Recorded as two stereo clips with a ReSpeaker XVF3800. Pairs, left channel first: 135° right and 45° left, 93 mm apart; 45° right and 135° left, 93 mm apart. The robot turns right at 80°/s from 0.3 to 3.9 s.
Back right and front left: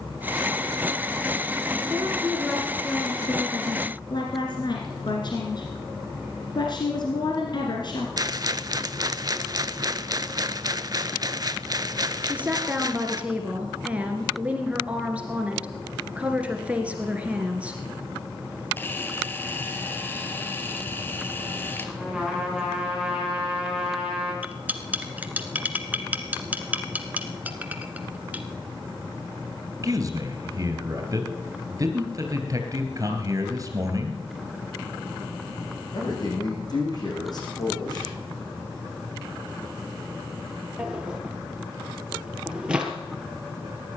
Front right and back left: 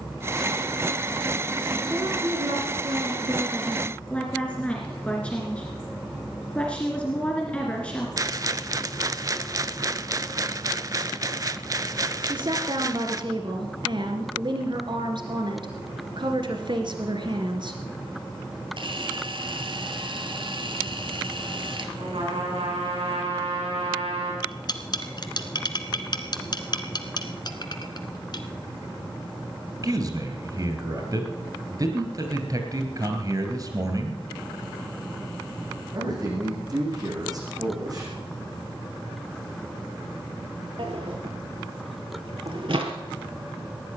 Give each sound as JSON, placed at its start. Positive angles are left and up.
{"t": 1.9, "sound": "a woman speaking", "azimuth_deg": 80, "distance_m": 2.0}
{"t": 8.2, "sound": "a rattle", "azimuth_deg": 85, "distance_m": 0.5}
{"t": 12.2, "sound": "a woman speaking", "azimuth_deg": 120, "distance_m": 2.0}
{"t": 18.8, "sound": "a camera shutter", "azimuth_deg": 155, "distance_m": 1.7}
{"t": 21.9, "sound": "a trumpet", "azimuth_deg": 130, "distance_m": 9.5}
{"t": 24.4, "sound": "cutlery clinking", "azimuth_deg": -25, "distance_m": 1.2}
{"t": 29.8, "sound": "a man speaking", "azimuth_deg": 90, "distance_m": 3.0}
{"t": 35.9, "sound": "a man speaking", "azimuth_deg": 180, "distance_m": 8.0}
{"t": 40.8, "sound": "a drawer", "azimuth_deg": 120, "distance_m": 2.5}